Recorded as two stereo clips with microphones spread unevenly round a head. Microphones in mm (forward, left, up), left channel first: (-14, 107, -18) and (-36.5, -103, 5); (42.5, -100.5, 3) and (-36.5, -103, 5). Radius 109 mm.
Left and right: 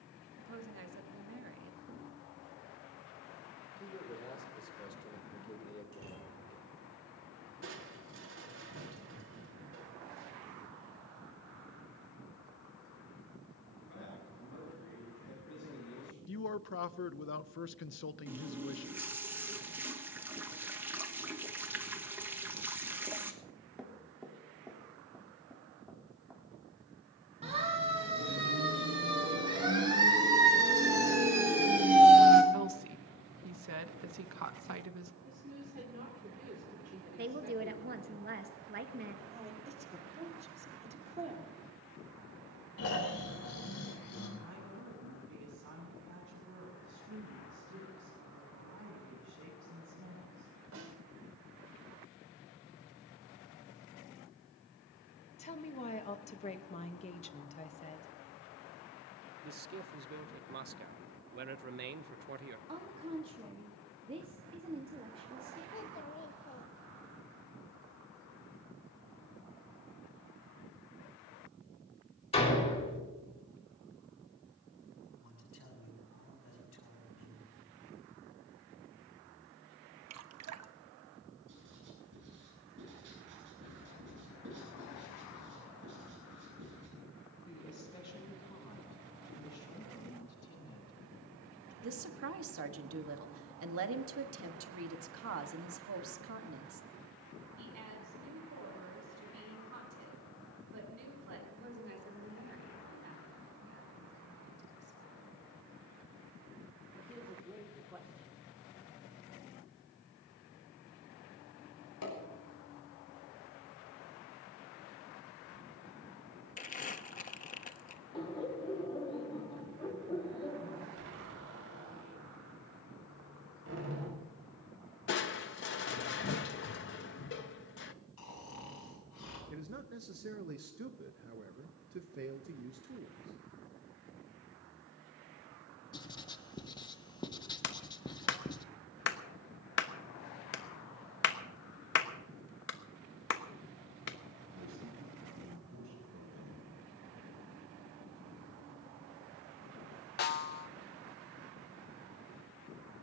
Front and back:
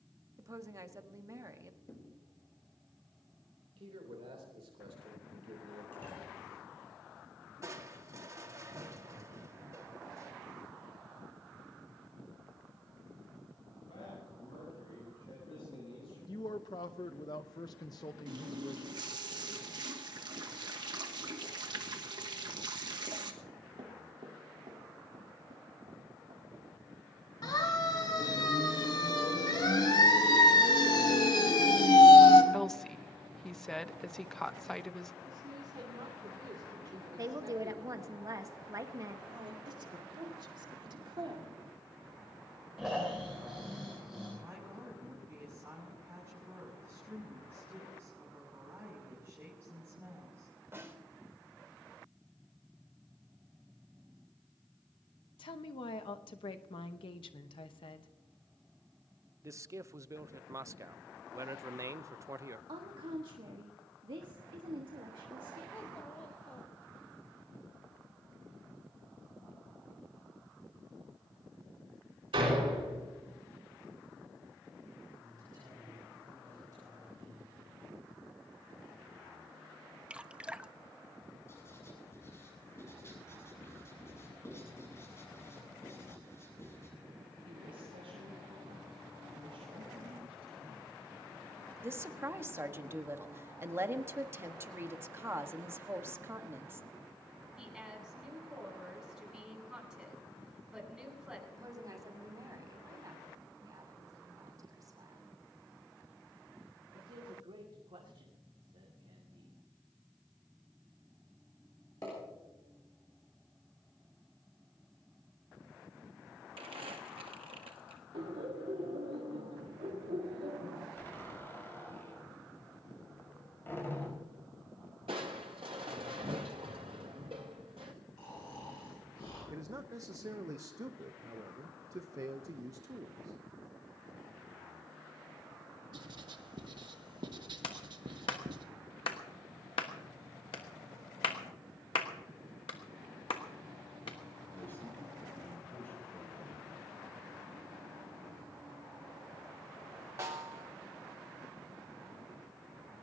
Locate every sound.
0.4 s a woman speaking: 130° right, 1.3 m
1.9 s a thud: 50° right, 3 m
3.8 s a man speaking: 150° left, 3 m
5.9 s a bicycle bell: 65° right, 7.5 m
7.6 s crushing: 125° right, 1.7 m
13.7 s a man speaking: 40° left, 8 m
16.3 s a man speaking: 50° left, 0.5 m
18.3 s a running tap: 175° right, 1.4 m
23.4 s knocking: 175° left, 3.5 m
27.4 s a siren: 30° right, 4 m; by 32.4 s 5° right, 1.9 m
32.5 s a woman speaking: 85° right, 0.9 m
35.2 s a woman speaking: 145° right, 2.5 m
37.2 s a woman speaking: 135° right, 1.6 m
39.3 s a woman speaking: 155° right, 2 m
42.8 s snoring: 95° left, 3.5 m
44.4 s a woman speaking: 110° right, 6.5 m
50.7 s a snare drum: 120° right, 3 m
55.4 s a woman speaking: 20° left, 0.9 m
59.4 s a man speaking: 130° right, 0.6 m
62.7 s a woman speaking: 160° right, 1.3 m
65.7 s a child speaking: 60° left, 0.6 m
72.3 s a door slam: 145° left, 4 m
75.2 s a man speaking: 105° left, 7 m
80.1 s dripping: 100° right, 0.9 m
81.5 s writing: 55° right, 8 m
87.5 s a woman speaking: 145° left, 8.5 m
91.8 s a woman speaking: 120° right, 1.4 m
97.6 s a woman speaking: 100° right, 7.5 m
101.5 s a woman speaking: 135° right, 6 m
106.9 s a man speaking: straight behind, 2.0 m
112.0 s a pop: 75° left, 6.5 m
116.6 s crumpling: 135° left, 0.9 m
118.1 s laughter: 155° left, 1.7 m
121.0 s a door slam: 60° right, 7 m
125.1 s crushing: 120° left, 0.7 m
128.2 s snoring: 70° left, 8.5 m
129.5 s a man speaking: 130° right, 0.8 m
135.9 s writing: 155° left, 0.7 m
137.6 s a clap: 40° left, 1.1 m
144.5 s a man speaking: 65° right, 8 m
150.2 s a snare drum: 120° left, 0.8 m